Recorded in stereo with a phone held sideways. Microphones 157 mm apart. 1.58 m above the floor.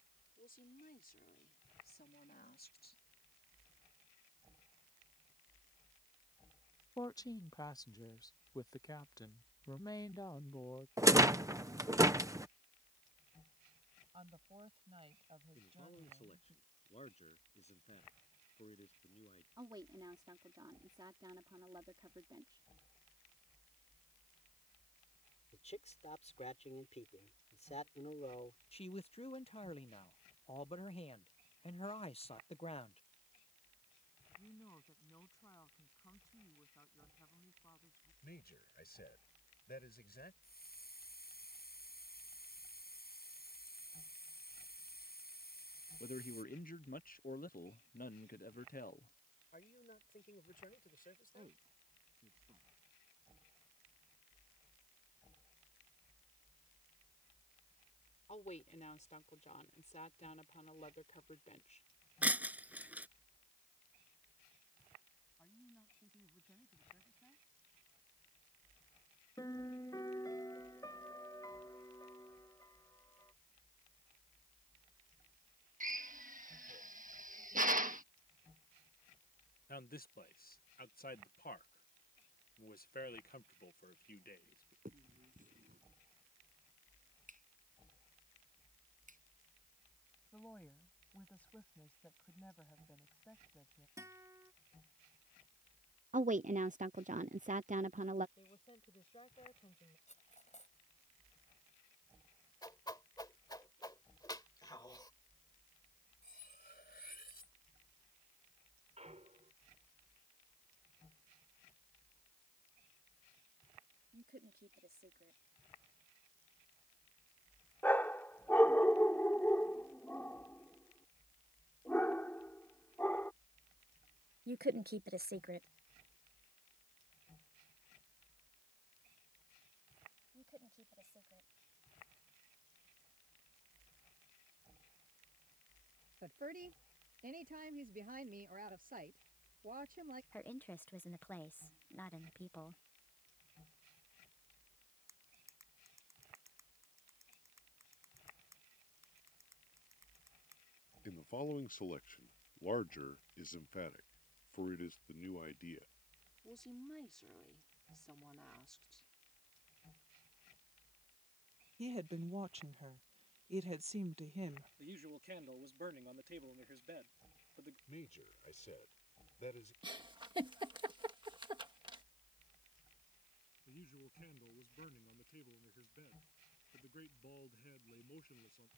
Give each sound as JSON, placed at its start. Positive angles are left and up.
{"t": 0.4, "sound": "a woman speaking", "side_deg": 75}
{"t": 7.0, "sound": "a woman speaking", "side_deg": 25}
{"t": 11.0, "sound": "a rattle", "side_deg": -20}
{"t": 14.1, "sound": "a woman speaking", "side_deg": -35}
{"t": 15.6, "sound": "a man speaking", "side_deg": 45}
{"t": 19.6, "sound": "a woman speaking", "side_deg": -25}
{"t": 25.5, "sound": "a man speaking", "side_deg": 45}
{"t": 28.7, "sound": "a man speaking", "side_deg": 40}
{"t": 34.4, "sound": "a woman speaking", "side_deg": 20}
{"t": 38.2, "sound": "a man speaking", "side_deg": 85}
{"t": 40.4, "sound": "a hiss", "side_deg": 80}
{"t": 46.0, "sound": "a man speaking", "side_deg": 65}
{"t": 49.5, "sound": "a man speaking", "side_deg": 65}
{"t": 51.3, "sound": "a man speaking", "side_deg": -35}
{"t": 58.3, "sound": "a woman speaking", "side_deg": 50}
{"t": 62.2, "sound": "breaking glass", "side_deg": -10}
{"t": 65.4, "sound": "a man speaking", "side_deg": 10}
{"t": 69.4, "sound": "a piano", "side_deg": 25}
{"t": 75.8, "sound": "a drill", "side_deg": -55}
{"t": 79.7, "sound": "a man speaking", "side_deg": 70}
{"t": 84.8, "sound": "a finger snap", "side_deg": -55}
{"t": 90.3, "sound": "a woman speaking", "side_deg": 10}
{"t": 94.0, "sound": "a guitar", "side_deg": -20}
{"t": 96.1, "sound": "a woman speaking", "side_deg": -55}
{"t": 98.4, "sound": "a woman speaking", "side_deg": 40}
{"t": 100.1, "sound": "cutlery clinking", "side_deg": 50}
{"t": 102.6, "sound": "a whoosh", "side_deg": 25}
{"t": 106.2, "sound": "cutlery clinking", "side_deg": 75}
{"t": 109.0, "sound": "a clunk", "side_deg": -45}
{"t": 114.1, "sound": "a woman speaking", "side_deg": -75}
{"t": 117.8, "sound": "a dog barking", "side_deg": 15}
{"t": 124.5, "sound": "a woman speaking", "side_deg": -80}
{"t": 130.3, "sound": "a woman speaking", "side_deg": -20}
{"t": 136.2, "sound": "a woman speaking", "side_deg": -60}
{"t": 140.3, "sound": "a woman speaking", "side_deg": 10}
{"t": 145.1, "sound": "cutlery clinking", "side_deg": -20}
{"t": 151.1, "sound": "a man speaking", "side_deg": 60}
{"t": 156.4, "sound": "a woman speaking", "side_deg": 5}
{"t": 161.8, "sound": "a woman speaking", "side_deg": -40}
{"t": 164.8, "sound": "a man speaking", "side_deg": -80}
{"t": 167.9, "sound": "a man speaking", "side_deg": 50}
{"t": 169.8, "sound": "a giggle", "side_deg": -30}
{"t": 173.7, "sound": "a man speaking", "side_deg": 70}